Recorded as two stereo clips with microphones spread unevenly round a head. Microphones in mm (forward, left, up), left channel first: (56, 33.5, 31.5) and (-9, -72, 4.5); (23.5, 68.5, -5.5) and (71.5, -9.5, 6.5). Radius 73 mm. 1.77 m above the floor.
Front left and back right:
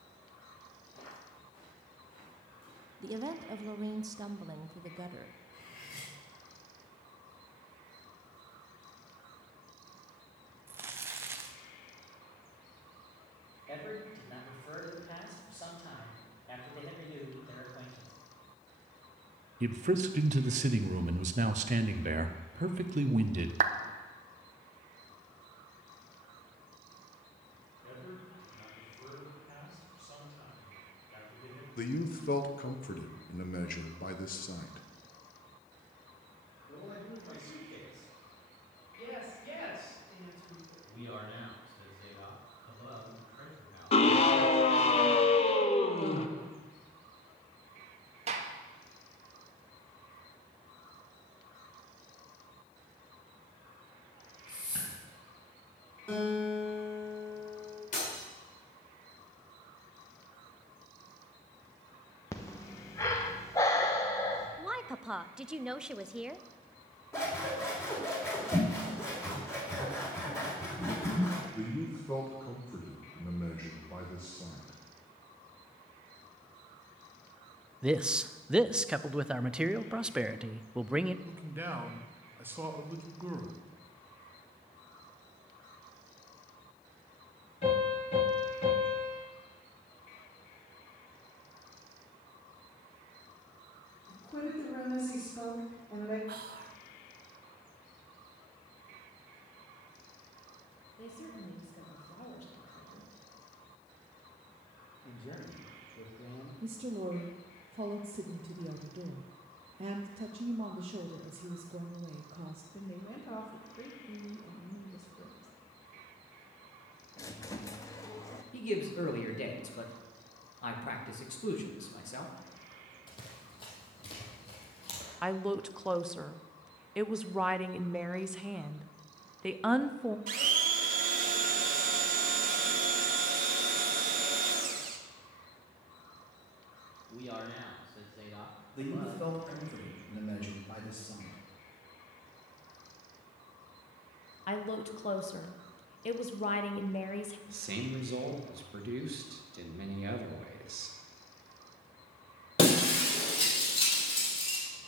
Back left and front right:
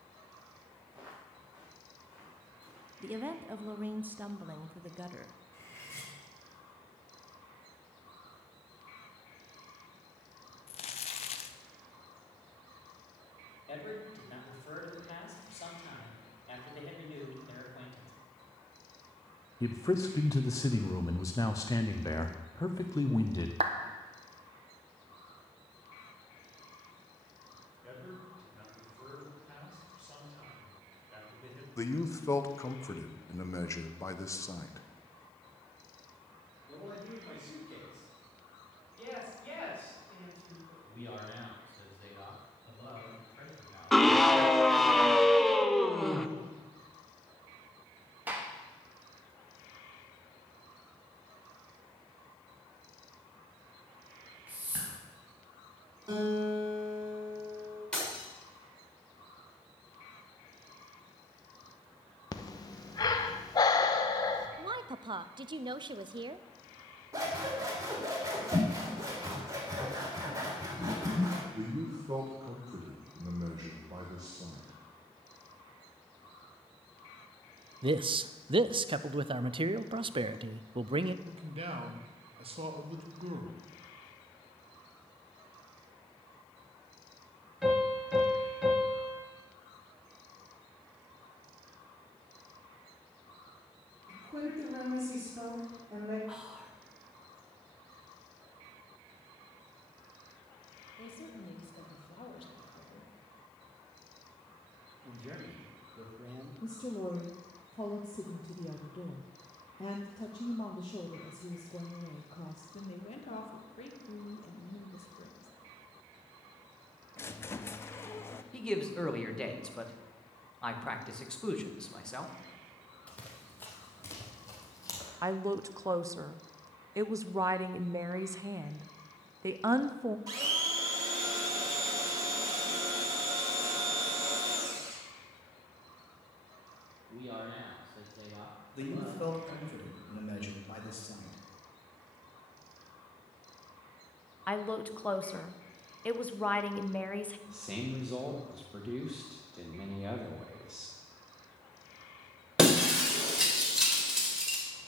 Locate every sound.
0.9 s footsteps: 10° left, 5 m; by 2.9 s 20° left, 6 m
3.0 s a woman speaking: 65° right, 0.5 m
5.5 s cutlery clinking: 55° left, 3.5 m
10.7 s crumpling: 160° left, 0.5 m
13.7 s a man speaking: 120° left, 4 m
19.6 s a man speaking: 165° right, 0.8 m
23.6 s a clap: 90° right, 1.0 m
27.8 s a man speaking: 20° left, 6.5 m
31.8 s a man speaking: 60° left, 1.2 m
36.7 s a man speaking: 45° left, 5 m
39.0 s a woman speaking: 45° left, 6.5 m
40.9 s a man speaking: 50° left, 5.5 m
43.9 s a scream: 30° left, 1.0 m
48.3 s a gunshot: 105° right, 1.2 m
54.5 s a whoosh: 10° left, 4.5 m
56.1 s a guitar: 15° right, 5 m
57.9 s breaking glass: 40° left, 7 m
62.3 s breathing: 95° left, 0.9 m
64.6 s a woman speaking: 30° right, 0.6 m
67.1 s scissors: 5° right, 4 m
71.5 s a man speaking: 15° right, 1.8 m
77.8 s a man speaking: 35° right, 0.6 m
81.2 s a man speaking: 45° right, 1.6 m
87.6 s a piano: 30° left, 6 m
94.1 s a woman speaking: 5° right, 5 m
96.3 s whispering: 135° right, 0.8 m
101.0 s a woman speaking: 100° left, 2.5 m
105.0 s a man speaking: 15° left, 2.5 m
106.6 s a woman speaking: 175° right, 0.8 m
112.7 s a woman speaking: 125° left, 1.8 m
117.2 s a squeak: 65° left, 0.7 m
118.5 s a man speaking: 40° left, 1.9 m
123.1 s running footsteps: 45° left, 2.5 m; by 125.1 s 75° left, 3 m
125.2 s a woman speaking: 25° right, 0.6 m
130.3 s a blender: 110° right, 1.6 m
137.1 s a man speaking: 25° right, 1.8 m
138.7 s a man speaking: 110° left, 2.5 m
144.5 s a woman speaking: 45° left, 1.1 m
147.5 s a man speaking: 145° right, 1.6 m
152.6 s breaking glass: 20° left, 3.5 m